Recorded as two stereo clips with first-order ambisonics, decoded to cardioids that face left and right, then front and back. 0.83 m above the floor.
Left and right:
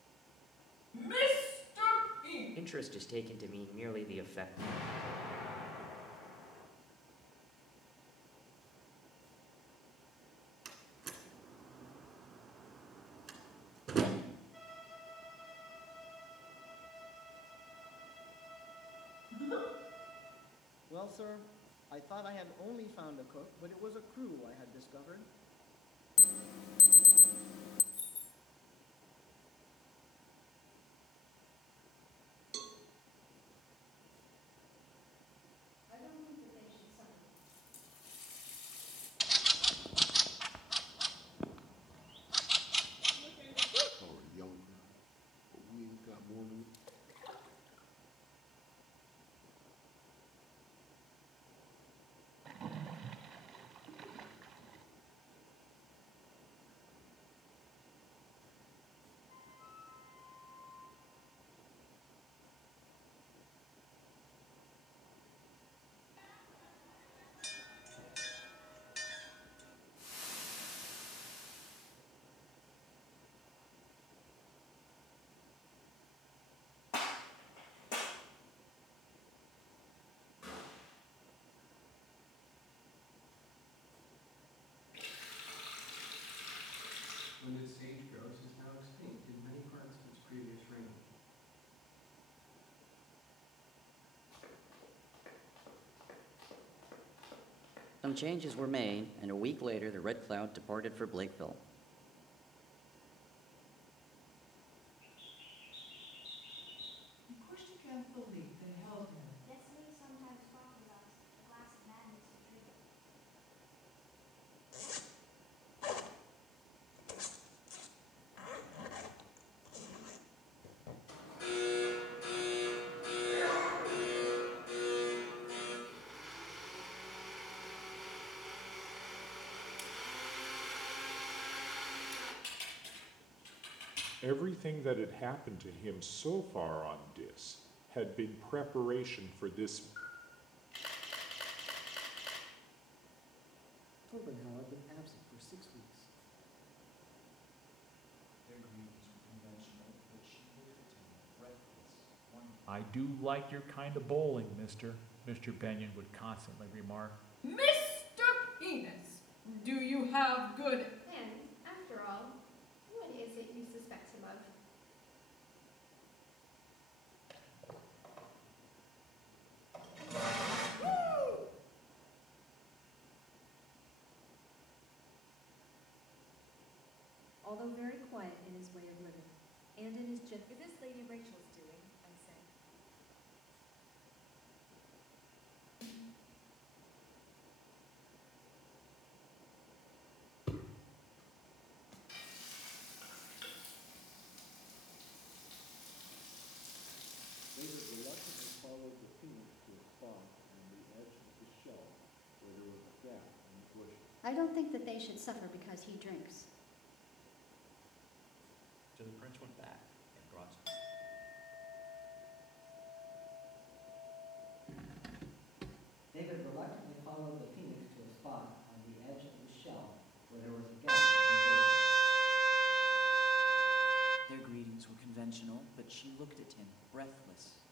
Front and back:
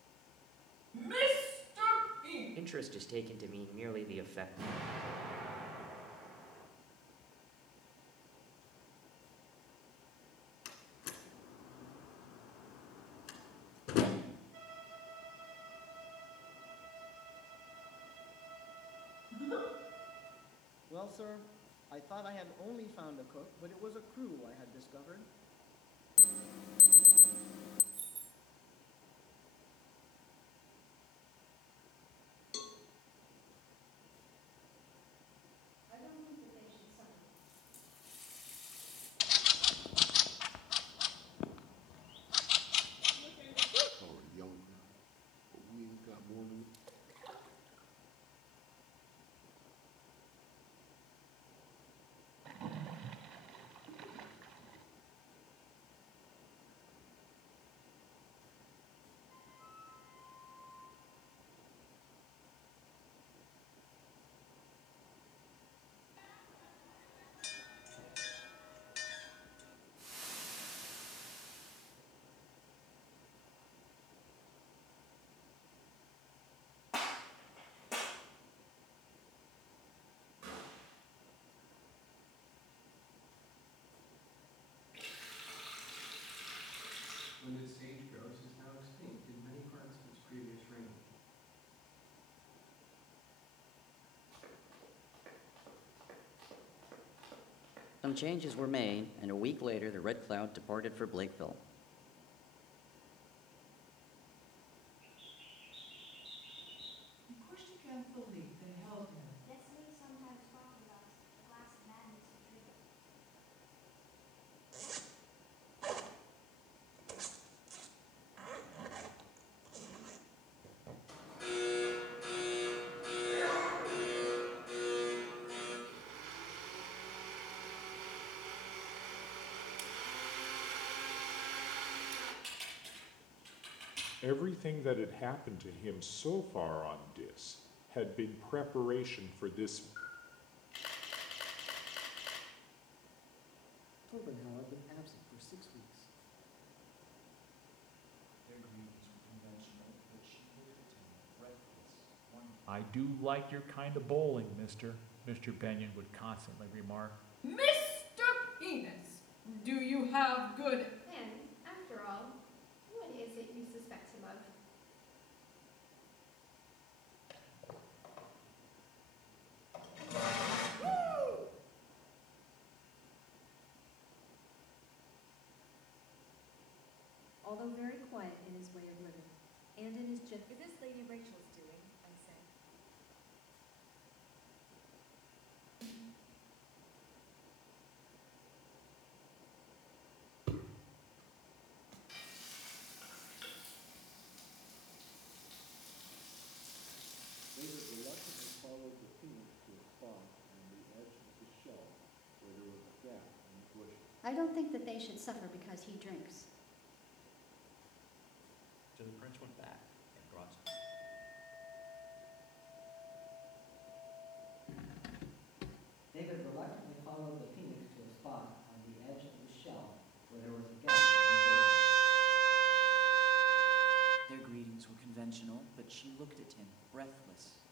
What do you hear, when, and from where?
0.9 s a shout: 105° left, 6 m; by 2.5 s 115° left, 6 m
2.5 s a man speaking: 160° left, 1.1 m
4.6 s an explosion: 115° left, 6.5 m
10.7 s a door slam: 25° right, 1.8 m
14.5 s a violin: 170° left, 5 m
19.3 s a giggle: 70° left, 5 m
20.9 s a man speaking: 55° left, 1.0 m
26.2 s an alarm: 45° left, 0.7 m
27.9 s keys jangling: 115° left, 1.1 m
32.5 s a cowbell: 40° right, 1.0 m
35.9 s a woman speaking: 135° left, 4.5 m
37.4 s a running tap: 70° left, 2.5 m
39.2 s a bird: straight ahead, 0.5 m
44.0 s a man speaking: 155° left, 1.2 m
46.7 s a splash: 115° left, 1.6 m
52.5 s a splash: 145° right, 0.9 m
59.3 s a flute: 75° left, 2 m
66.2 s a bell: 20° left, 0.9 m
70.0 s frying: 100° left, 8 m
76.9 s a gunshot: 75° left, 8.5 m
80.4 s a gunshot: 155° left, 6 m
84.9 s a running tap: 85° left, 3.5 m
87.4 s a man speaking: 95° left, 8 m
94.3 s running footsteps: 120° left, 7.5 m
98.0 s a man speaking: 25° right, 0.5 m
105.0 s a bird: 90° left, 4.5 m
107.3 s a woman speaking: 105° left, 7.5 m
109.4 s a woman speaking: 45° left, 6.5 m
114.7 s a zipper: 120° left, 1.2 m
121.1 s an alarm: 80° left, 4 m
125.8 s a blender: 175° left, 2.5 m
132.4 s typing on a keyboard: 95° left, 8.5 m
134.2 s a man speaking: 25° right, 0.6 m
140.0 s a camera shutter: 35° left, 2.5 m
144.1 s a man speaking: 10° left, 1.3 m
148.5 s a man speaking: 160° left, 4 m
152.7 s a man speaking: 155° right, 0.7 m
157.4 s a shout: 50° left, 1.5 m
161.1 s a woman speaking: 70° left, 4.5 m
167.3 s a toilet flushing: 5° left, 3 m
170.8 s a shout: 105° left, 2.5 m
177.4 s a woman speaking: 20° left, 2 m
180.5 s a woman speaking: straight behind, 1.4 m
185.8 s a snare drum: 105° left, 3.5 m
190.5 s a thud: 170° left, 1.6 m
192.1 s frying: 75° left, 4.5 m
197.6 s a man speaking: 130° left, 1.3 m
204.2 s a woman speaking: 70° left, 1.9 m
209.0 s a man speaking: 5° right, 1.5 m
210.7 s a clink: 70° left, 2.5 m
214.7 s cutlery clinking: 10° right, 0.6 m
216.1 s a man speaking: 45° left, 6 m
220.9 s a trumpet: 170° right, 0.9 m
224.3 s a man speaking: 120° left, 1.1 m